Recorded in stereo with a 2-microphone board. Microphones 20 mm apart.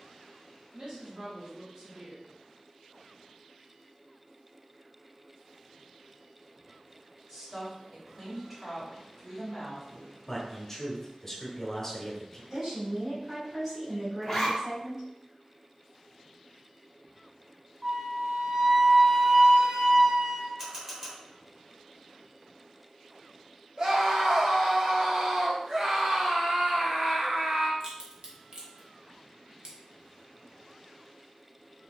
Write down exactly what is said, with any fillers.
Missus Rubbles looked severe. Stuffed a clean trout through the mouth. But in truth, the scrupulosity of the people. Does she mean it? cried Percy in the greatest excitement.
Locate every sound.
0.7 s a woman speaking: 40° right (ahead or behind), 1.4 m
7.3 s a woman speaking: 20° right (ahead or behind), 1.9 m
10.3 s a man speaking: 15° left (ahead or behind), 0.9 m
12.5 s a woman speaking: 25° right (ahead or behind), 1.3 m
14.2 s a zipper: 5° left (ahead or behind), 1.4 m
17.8 s a flute: 35° right (ahead or behind), 0.6 m
20.6 s a camera shutter: 20° right (ahead or behind), 1.1 m
23.8 s a scream: 40° right (ahead or behind), 1.5 m
27.8 s a crack: 40° right (ahead or behind), 0.9 m